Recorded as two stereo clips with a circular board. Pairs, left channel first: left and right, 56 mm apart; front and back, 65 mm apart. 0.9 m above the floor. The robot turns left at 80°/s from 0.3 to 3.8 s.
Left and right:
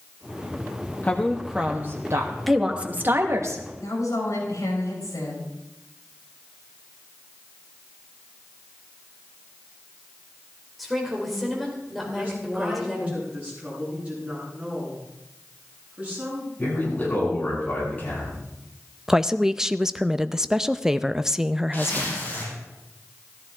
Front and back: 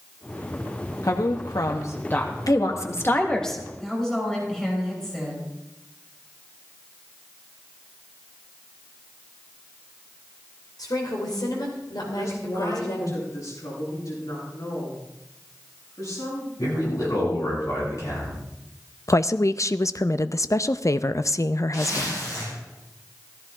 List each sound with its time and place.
1.0 s a woman speaking: 30° left, 0.9 m; by 2.4 s 75° right, 0.9 m
2.5 s a woman speaking: straight ahead, 1.5 m; by 3.6 s 95° right, 1.5 m
3.8 s a woman speaking: 75° left, 9 m
10.8 s a woman speaking: straight ahead, 2.5 m
12.1 s a woman speaking: 20° right, 9.5 m
16.6 s a man speaking: 30° left, 9 m
19.1 s a woman speaking: 10° right, 0.5 m
21.7 s a zipper: 30° left, 6.5 m